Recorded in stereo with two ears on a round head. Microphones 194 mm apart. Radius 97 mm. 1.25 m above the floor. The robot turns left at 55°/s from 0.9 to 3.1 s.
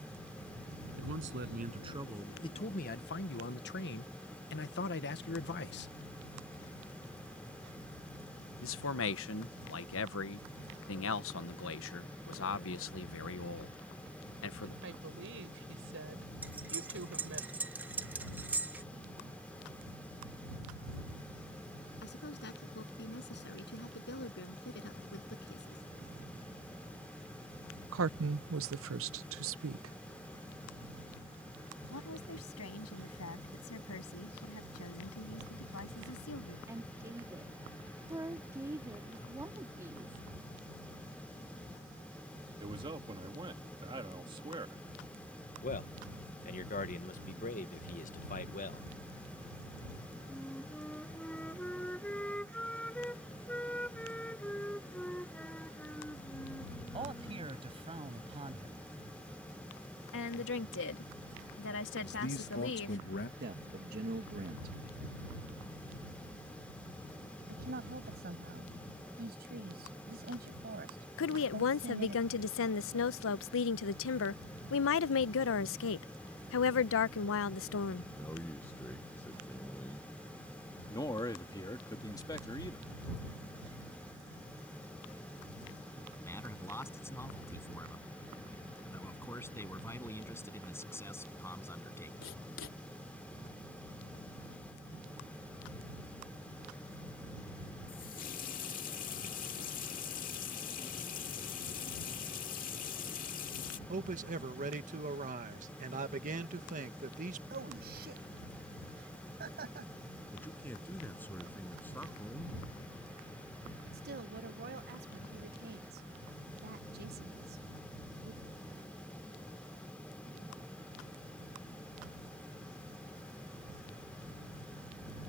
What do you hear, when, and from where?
1.0 s a man speaking: 105° right; by 2.3 s straight behind
2.4 s a man speaking: 155° left; by 5.9 s 120° left
8.6 s a man speaking: 65° left (ahead or behind)
14.8 s a woman speaking: 60° right (ahead or behind)
16.4 s cutlery clinking: 10° right (ahead or behind)
22.0 s a woman speaking: 55° left (ahead or behind)
27.9 s a woman speaking: 65° right (ahead or behind)
31.9 s a woman speaking: 80° left
36.7 s a woman speaking: 15° right (ahead or behind)
42.6 s a man speaking: 20° right (ahead or behind)
45.6 s a man speaking: 35° left (ahead or behind)
50.3 s a flute: 5° left (ahead or behind)
56.9 s a man speaking: 25° right (ahead or behind)
60.1 s a woman speaking: 60° left (ahead or behind)
62.0 s a man speaking: 50° left (ahead or behind)
63.4 s a man speaking: 45° right (ahead or behind)
67.5 s a woman speaking: 45° right (ahead or behind)
71.2 s a woman speaking: 65° left (ahead or behind)
78.2 s a man speaking: 10° left (ahead or behind)
80.9 s a man speaking: 15° left (ahead or behind)
86.2 s a man speaking: 10° left (ahead or behind)
92.2 s writing: 60° left (ahead or behind)
97.9 s a running tap: 40° left (ahead or behind)
103.9 s a man speaking: 35° right (ahead or behind)
107.5 s a man speaking: 45° right (ahead or behind)
110.3 s a man speaking: 10° left (ahead or behind)
113.9 s a woman speaking: 45° right (ahead or behind)